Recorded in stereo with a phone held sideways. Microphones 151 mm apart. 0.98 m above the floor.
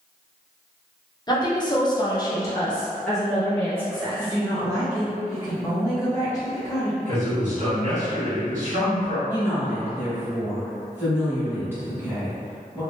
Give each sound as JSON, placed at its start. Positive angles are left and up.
{"t": 1.3, "sound": "a woman speaking", "side_deg": 25, "distance_m": 0.9}
{"t": 4.2, "sound": "a woman speaking", "side_deg": 20, "distance_m": 0.6}
{"t": 7.0, "sound": "a man speaking", "side_deg": -55, "distance_m": 1.5}
{"t": 9.3, "sound": "a woman speaking", "side_deg": -15, "distance_m": 1.6}